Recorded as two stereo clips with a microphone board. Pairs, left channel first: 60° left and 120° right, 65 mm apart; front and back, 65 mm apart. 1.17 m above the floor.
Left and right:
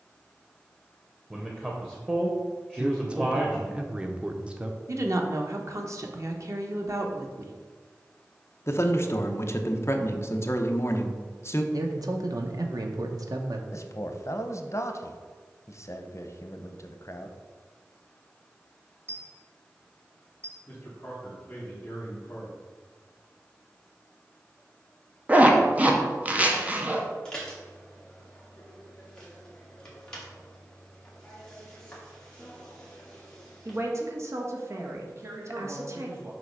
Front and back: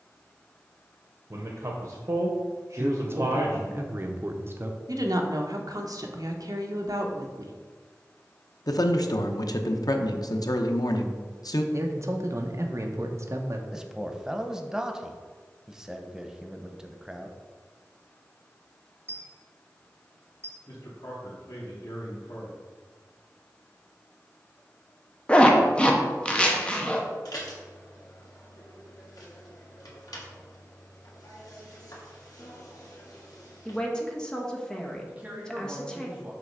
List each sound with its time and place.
1.3 s a man speaking: 175° left, 0.8 m
2.8 s a man speaking: straight behind, 0.6 m
4.9 s a woman speaking: 160° right, 0.8 m
8.7 s a man speaking: 15° left, 0.6 m
11.7 s a man speaking: 140° right, 0.8 m
13.7 s a man speaking: 100° left, 0.6 m
19.1 s a dropped coin: 150° right, 1.2 m
20.7 s a man speaking: 5° right, 1.3 m
25.3 s a zipper: 65° right, 0.8 m
27.2 s dishes clattering: 15° right, 1.6 m
33.6 s a man speaking: 80° right, 1.1 m
35.1 s a man speaking: 120° right, 0.8 m